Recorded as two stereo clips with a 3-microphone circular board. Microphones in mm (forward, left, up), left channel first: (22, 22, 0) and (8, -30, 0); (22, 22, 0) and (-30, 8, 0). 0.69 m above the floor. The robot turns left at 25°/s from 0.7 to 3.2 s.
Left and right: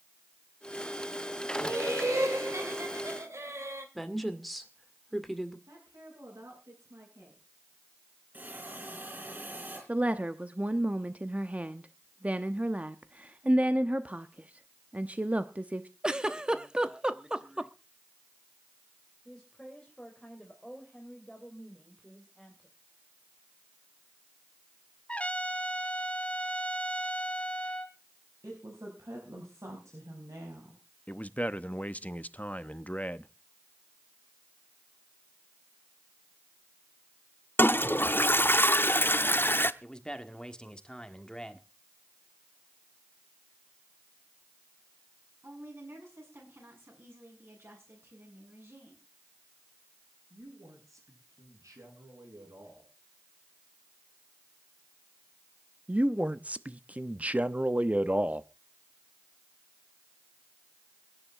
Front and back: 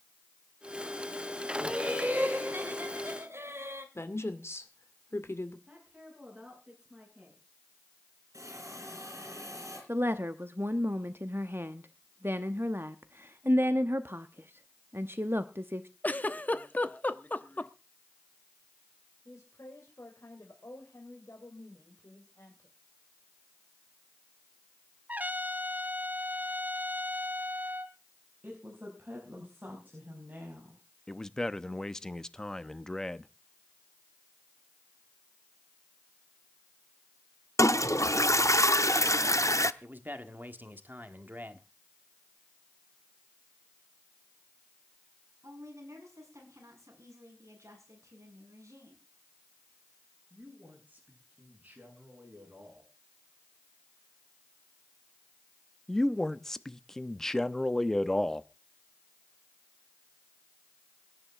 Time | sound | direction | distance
1.5 | laughter | 90° right | 3.5 m
4.0 | a woman speaking | 15° right | 2 m
5.7 | a woman speaking | 90° right | 8 m
8.3 | a hiss | 160° right | 8.5 m
9.9 | a woman speaking | 160° right | 0.9 m
16.0 | a giggle | 35° right | 0.9 m
19.2 | a woman speaking | 5° right | 3 m
25.1 | a trumpet | 140° left | 1.1 m
28.4 | a woman speaking | 115° right | 5.5 m
31.1 | a man speaking | 85° left | 0.8 m
37.6 | a toilet flushing | 25° left | 0.6 m
39.8 | a man speaking | 150° left | 1.5 m
45.4 | a woman speaking | 145° right | 7.5 m
50.3 | a man speaking | 105° right | 7.5 m
55.9 | a man speaking | 60° right | 0.8 m